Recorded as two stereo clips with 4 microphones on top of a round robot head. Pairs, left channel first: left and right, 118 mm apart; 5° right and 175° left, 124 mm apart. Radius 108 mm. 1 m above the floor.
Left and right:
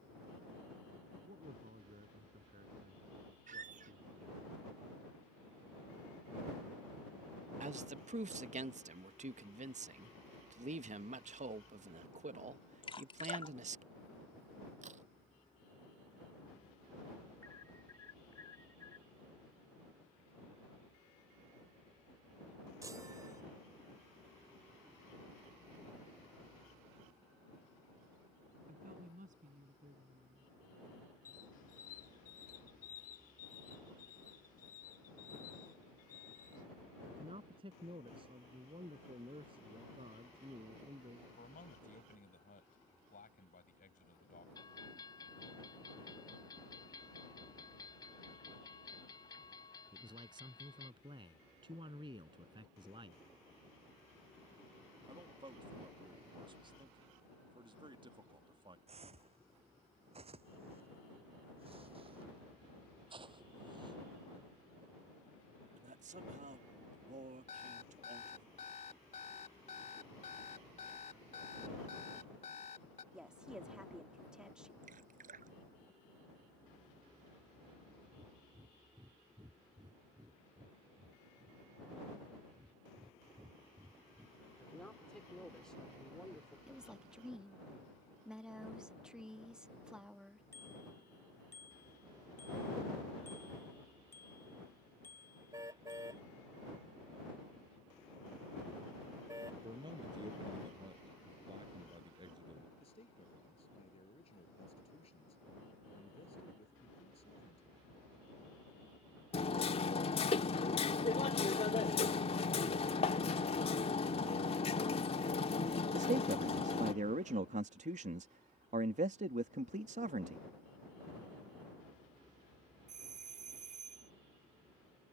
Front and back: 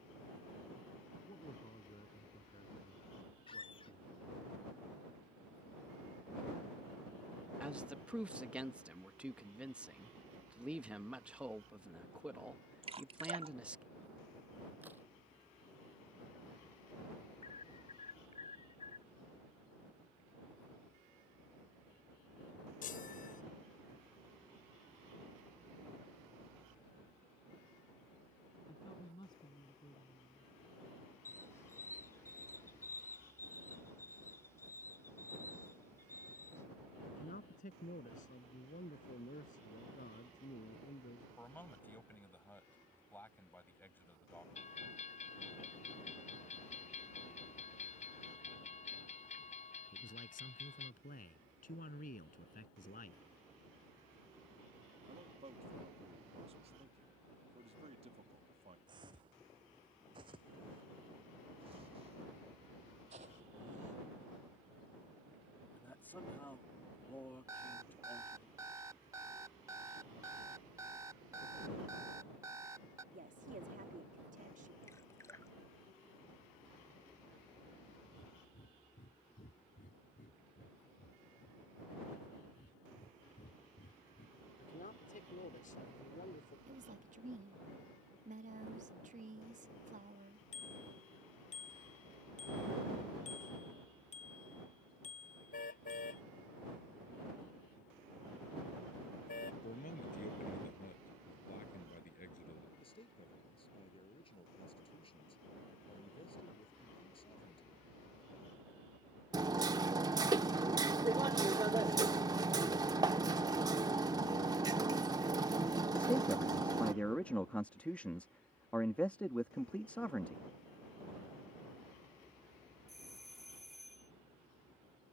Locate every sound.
1.2 s a man speaking: 60° right
3.5 s a squeak: 60° right
7.6 s a man speaking: 100° right
12.8 s dripping: 135° left
14.8 s a crack: 105° right
17.4 s an alarm: 30° left
22.8 s a chime: 20° right
28.7 s a woman speaking: 65° right
31.2 s a squeak: 65° left
37.1 s a man speaking: 35° right
41.4 s a man speaking: 70° left
44.5 s a bell: 25° left
49.9 s a man speaking: 30° right
55.1 s a man speaking: 140° right
58.9 s footsteps: 120° right; by 64.0 s 140° right
65.8 s a man speaking: 80° right
67.5 s an alarm clock: 110° left
73.1 s a woman speaking: 175° right
74.8 s dripping: 75° right
78.1 s breathing: 25° right
84.6 s a man speaking: 5° left
86.7 s a woman speaking: 175° right
90.5 s a bicycle bell: 15° left
95.5 s a car horn: 20° right
99.6 s a man speaking: 30° right
102.8 s a man speaking: 40° left
109.3 s hammering: 120° left
115.9 s a man speaking: 85° right
122.9 s a doorbell: 95° right